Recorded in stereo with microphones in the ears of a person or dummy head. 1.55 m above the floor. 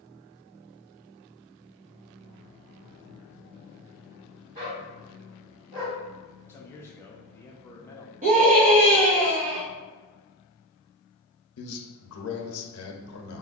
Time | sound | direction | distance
4.5 | a dog barking | 20° right (ahead or behind) | 1.0 m
6.5 | a man speaking | 10° left (ahead or behind) | 0.5 m
8.2 | a scream | 40° right (ahead or behind) | 0.9 m
11.6 | a man speaking | 85° left | 0.7 m